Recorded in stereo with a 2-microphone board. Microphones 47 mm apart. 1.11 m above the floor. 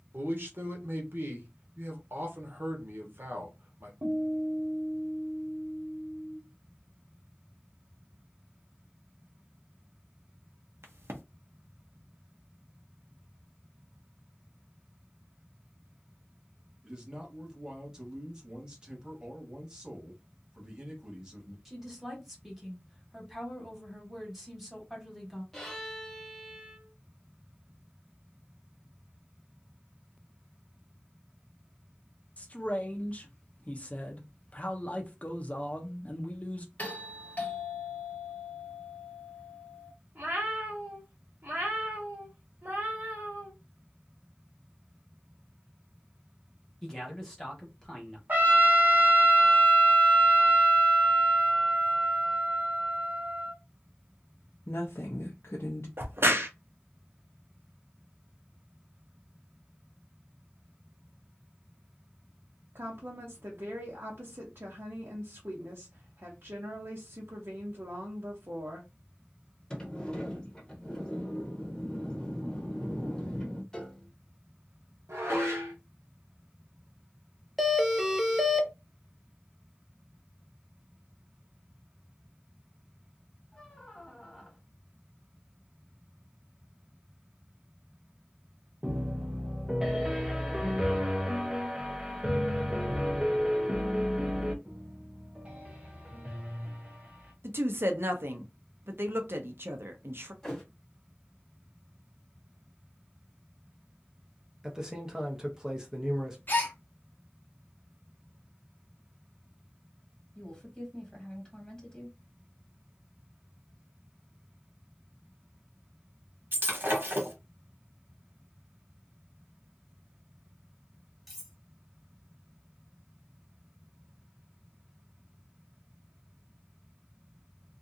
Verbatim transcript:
Foolish though it may be, you have often heard me avow my... It is not worthwhile to lose one's temper or one's soul for the iniquities of... She disliked speaking. Her power over her words seemed so utterly gone. Strange, he said, how life goes on and we lose... Meow, meow, meow. He gathered a stalk of pine nuts. Nothing could end. Compliments the very opposite to honey and sweetness have generally supervened long before. The two said nothing, but they looked at each other and shrugged. At the same time took place the numerous... You will forgive me for having tormented you.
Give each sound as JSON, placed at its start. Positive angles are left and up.
{"t": 0.1, "sound": "a man speaking", "side_deg": -50, "distance_m": 1.0}
{"t": 4.0, "sound": "a guitar", "side_deg": -55, "distance_m": 1.1}
{"t": 10.8, "sound": "a crack", "side_deg": -70, "distance_m": 0.7}
{"t": 16.8, "sound": "a man speaking", "side_deg": -20, "distance_m": 1.2}
{"t": 21.6, "sound": "a woman speaking", "side_deg": -5, "distance_m": 1.2}
{"t": 25.5, "sound": "a violin", "side_deg": 10, "distance_m": 0.9}
{"t": 32.4, "sound": "a man speaking", "side_deg": 30, "distance_m": 0.6}
{"t": 36.8, "sound": "a doorbell", "side_deg": 40, "distance_m": 1.1}
{"t": 40.1, "sound": "a cat meowing", "side_deg": -45, "distance_m": 1.1}
{"t": 46.8, "sound": "a man speaking", "side_deg": 15, "distance_m": 1.2}
{"t": 48.3, "sound": "a trumpet", "side_deg": -40, "distance_m": 1.0}
{"t": 54.7, "sound": "a woman speaking", "side_deg": 75, "distance_m": 0.6}
{"t": 56.0, "sound": "a crack", "side_deg": -55, "distance_m": 0.6}
{"t": 62.8, "sound": "a woman speaking", "side_deg": -60, "distance_m": 0.8}
{"t": 69.7, "sound": "a sliding door", "side_deg": 20, "distance_m": 0.8}
{"t": 73.7, "sound": "a piano", "side_deg": 10, "distance_m": 0.7}
{"t": 75.1, "sound": "dishes clattering", "side_deg": -85, "distance_m": 1.1}
{"t": 77.6, "sound": "a doorbell", "side_deg": 0, "distance_m": 0.6}
{"t": 83.5, "sound": "a squeak", "side_deg": 5, "distance_m": 1.4}
{"t": 88.8, "sound": "a piano", "side_deg": -10, "distance_m": 0.6}
{"t": 94.7, "sound": "a piano", "side_deg": -20, "distance_m": 0.8}
{"t": 97.4, "sound": "a woman speaking", "side_deg": -60, "distance_m": 0.6}
{"t": 100.4, "sound": "a thud", "side_deg": 15, "distance_m": 1.2}
{"t": 104.6, "sound": "a man speaking", "side_deg": -15, "distance_m": 0.8}
{"t": 106.5, "sound": "a gasp", "side_deg": 45, "distance_m": 0.8}
{"t": 110.3, "sound": "a woman speaking", "side_deg": 10, "distance_m": 1.3}
{"t": 116.5, "sound": "breaking glass", "side_deg": -50, "distance_m": 1.1}
{"t": 121.3, "sound": "cutlery clinking", "side_deg": 0, "distance_m": 1.3}